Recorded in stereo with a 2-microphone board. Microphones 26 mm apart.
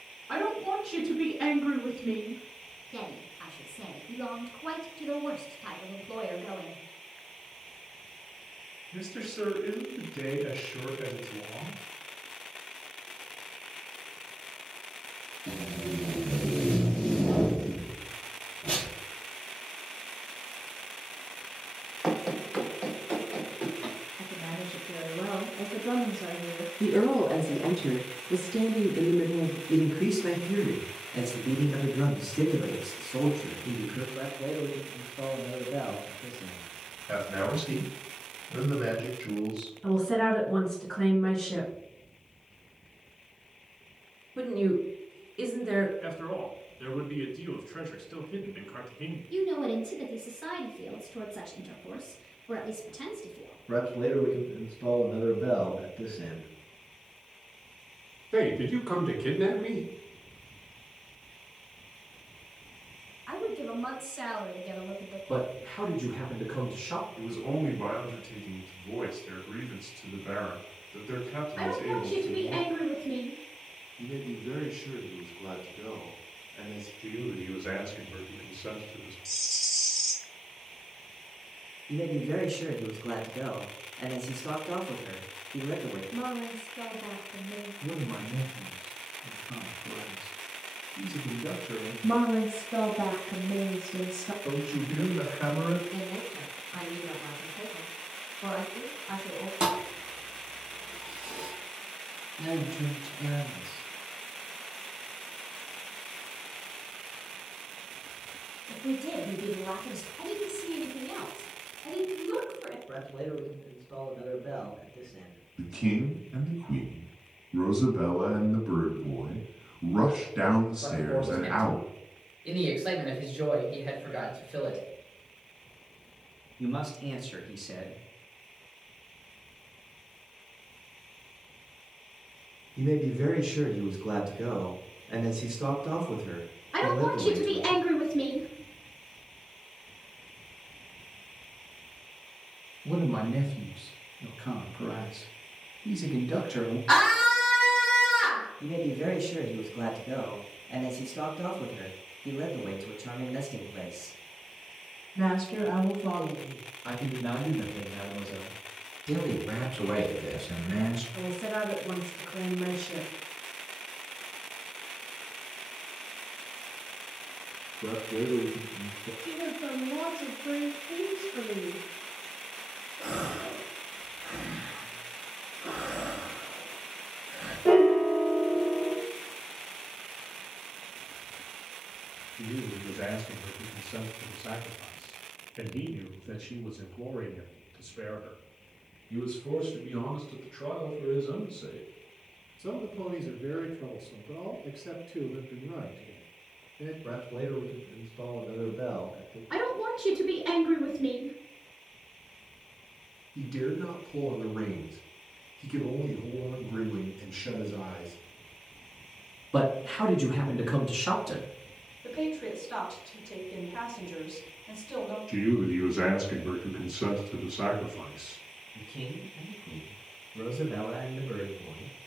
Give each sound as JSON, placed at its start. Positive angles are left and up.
{"t": 0.3, "sound": "a woman speaking", "side_deg": 20, "distance_m": 1.6}
{"t": 2.9, "sound": "a woman speaking", "side_deg": 20, "distance_m": 1.1}
{"t": 8.9, "sound": "a man speaking", "side_deg": 15, "distance_m": 1.4}
{"t": 15.5, "sound": "tape being pulled", "side_deg": 40, "distance_m": 2.0}
{"t": 22.0, "sound": "running footsteps", "side_deg": -15, "distance_m": 0.7}
{"t": 24.2, "sound": "a woman speaking", "side_deg": 0, "distance_m": 1.6}
{"t": 26.8, "sound": "a woman speaking", "side_deg": 5, "distance_m": 1.5}
{"t": 29.7, "sound": "a man speaking", "side_deg": 5, "distance_m": 1.1}
{"t": 34.1, "sound": "a man speaking", "side_deg": 20, "distance_m": 1.0}
{"t": 37.1, "sound": "a man speaking", "side_deg": -35, "distance_m": 1.7}
{"t": 39.8, "sound": "a woman speaking", "side_deg": 20, "distance_m": 1.1}
{"t": 44.4, "sound": "a woman speaking", "side_deg": -30, "distance_m": 1.1}
{"t": 46.0, "sound": "a man speaking", "side_deg": 25, "distance_m": 1.2}
{"t": 49.3, "sound": "a woman speaking", "side_deg": 15, "distance_m": 1.7}
{"t": 53.7, "sound": "a man speaking", "side_deg": 50, "distance_m": 2.0}
{"t": 58.3, "sound": "a man speaking", "side_deg": -5, "distance_m": 1.4}
{"t": 63.3, "sound": "a woman speaking", "side_deg": 0, "distance_m": 1.2}
{"t": 65.3, "sound": "a man speaking", "side_deg": 30, "distance_m": 1.8}
{"t": 67.2, "sound": "a man speaking", "side_deg": 25, "distance_m": 2.0}
{"t": 71.6, "sound": "a woman speaking", "side_deg": 40, "distance_m": 1.6}
{"t": 74.0, "sound": "a man speaking", "side_deg": -10, "distance_m": 1.2}
{"t": 77.0, "sound": "a man speaking", "side_deg": 35, "distance_m": 1.6}
{"t": 79.2, "sound": "a rattle", "side_deg": 15, "distance_m": 1.1}
{"t": 81.9, "sound": "a man speaking", "side_deg": 0, "distance_m": 1.2}
{"t": 86.1, "sound": "a woman speaking", "side_deg": 20, "distance_m": 1.1}
{"t": 87.8, "sound": "a man speaking", "side_deg": -20, "distance_m": 1.1}
{"t": 92.0, "sound": "a woman speaking", "side_deg": 20, "distance_m": 1.4}
{"t": 94.4, "sound": "a man speaking", "side_deg": -25, "distance_m": 2.0}
{"t": 95.9, "sound": "a woman speaking", "side_deg": 0, "distance_m": 1.1}
{"t": 99.6, "sound": "a thud", "side_deg": -35, "distance_m": 1.2}
{"t": 102.4, "sound": "a woman speaking", "side_deg": -10, "distance_m": 1.2}
{"t": 108.7, "sound": "a woman speaking", "side_deg": -15, "distance_m": 1.7}
{"t": 110.2, "sound": "a woman speaking", "side_deg": -20, "distance_m": 1.1}
{"t": 112.9, "sound": "a man speaking", "side_deg": 25, "distance_m": 1.2}
{"t": 115.6, "sound": "a man speaking", "side_deg": -30, "distance_m": 1.7}
{"t": 120.8, "sound": "a man speaking", "side_deg": -35, "distance_m": 1.8}
{"t": 126.6, "sound": "a man speaking", "side_deg": 0, "distance_m": 1.1}
{"t": 132.8, "sound": "a man speaking", "side_deg": -25, "distance_m": 1.5}
{"t": 136.7, "sound": "a woman speaking", "side_deg": 30, "distance_m": 1.4}
{"t": 142.8, "sound": "a man speaking", "side_deg": -5, "distance_m": 1.5}
{"t": 146.9, "sound": "a scream", "side_deg": 25, "distance_m": 1.9}
{"t": 148.6, "sound": "a man speaking", "side_deg": 0, "distance_m": 2.0}
{"t": 155.2, "sound": "a woman speaking", "side_deg": 20, "distance_m": 2.0}
{"t": 156.8, "sound": "a man speaking", "side_deg": 20, "distance_m": 1.9}
{"t": 159.1, "sound": "a man speaking", "side_deg": -10, "distance_m": 1.6}
{"t": 161.1, "sound": "a woman speaking", "side_deg": 15, "distance_m": 1.1}
{"t": 167.8, "sound": "a man speaking", "side_deg": 5, "distance_m": 1.2}
{"t": 169.2, "sound": "a woman speaking", "side_deg": -45, "distance_m": 1.5}
{"t": 173.0, "sound": "a gasp", "side_deg": -40, "distance_m": 1.3}
{"t": 177.7, "sound": "a piano", "side_deg": 25, "distance_m": 1.3}
{"t": 182.3, "sound": "a man speaking", "side_deg": 15, "distance_m": 1.7}
{"t": 189.1, "sound": "a man speaking", "side_deg": 35, "distance_m": 1.3}
{"t": 192.6, "sound": "a man speaking", "side_deg": 0, "distance_m": 1.7}
{"t": 197.0, "sound": "a man speaking", "side_deg": -25, "distance_m": 1.4}
{"t": 199.5, "sound": "a woman speaking", "side_deg": -20, "distance_m": 1.9}
{"t": 203.3, "sound": "a man speaking", "side_deg": 15, "distance_m": 1.5}
{"t": 209.5, "sound": "a man speaking", "side_deg": 0, "distance_m": 1.0}
{"t": 212.0, "sound": "a woman speaking", "side_deg": 35, "distance_m": 1.9}
{"t": 215.3, "sound": "a man speaking", "side_deg": -5, "distance_m": 1.4}
{"t": 218.8, "sound": "a man speaking", "side_deg": 30, "distance_m": 1.3}